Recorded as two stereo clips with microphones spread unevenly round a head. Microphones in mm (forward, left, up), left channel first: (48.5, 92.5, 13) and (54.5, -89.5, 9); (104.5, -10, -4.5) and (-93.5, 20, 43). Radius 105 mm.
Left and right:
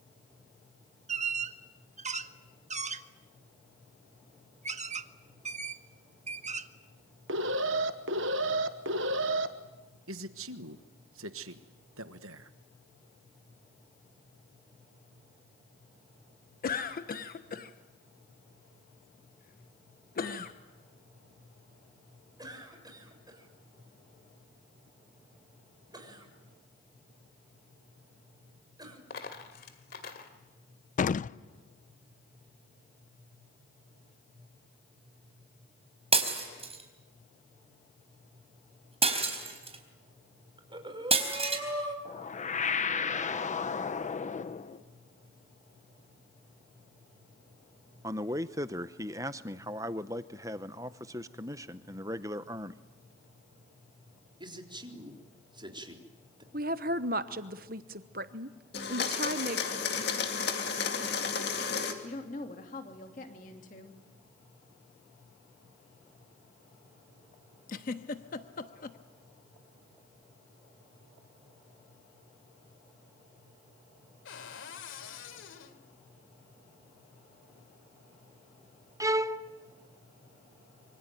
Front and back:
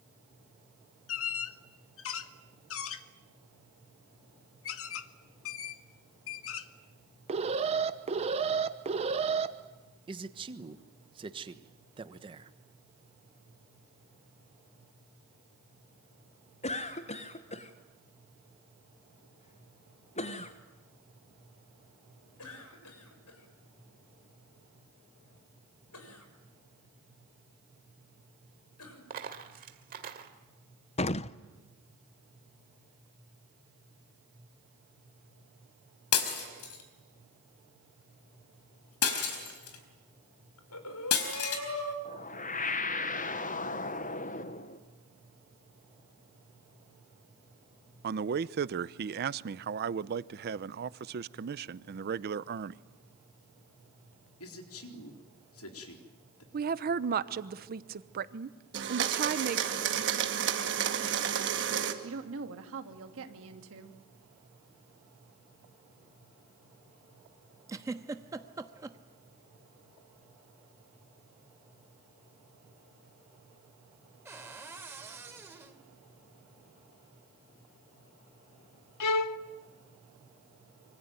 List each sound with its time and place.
1.1 s a squeak: 40° right, 1.2 m
7.3 s an alarm: 125° right, 1.1 m
10.1 s a man speaking: 125° right, 1.3 m
16.6 s a cough: 50° left, 1.3 m
22.4 s a cough: 20° right, 6.5 m
29.1 s a dropped coin: 135° left, 2.5 m
31.0 s an explosion: 55° left, 0.5 m
36.1 s breaking glass: 30° right, 4 m
40.6 s breathing: 25° right, 4 m
42.0 s a whoosh: 40° left, 1.4 m
48.0 s a man speaking: 165° right, 0.6 m
54.4 s a man speaking: 25° right, 4 m
56.5 s a woman speaking: 140° right, 1.0 m
58.7 s a blender: 140° left, 2.5 m
62.0 s a woman speaking: 150° left, 3 m
67.7 s a giggle: 115° left, 1.1 m
74.2 s a cupboard door: 100° left, 2.5 m
79.0 s a violin: 15° right, 0.9 m